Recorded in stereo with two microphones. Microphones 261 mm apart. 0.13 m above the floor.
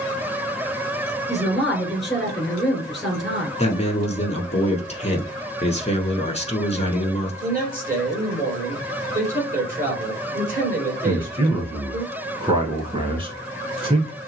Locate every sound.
1.3 s a woman speaking: centre (ahead or behind), 2.5 m
3.6 s a man speaking: 25° left (ahead or behind), 1.1 m
7.4 s a man speaking: 30° right (ahead or behind), 2.5 m
11.1 s a man speaking: 20° right (ahead or behind), 1.2 m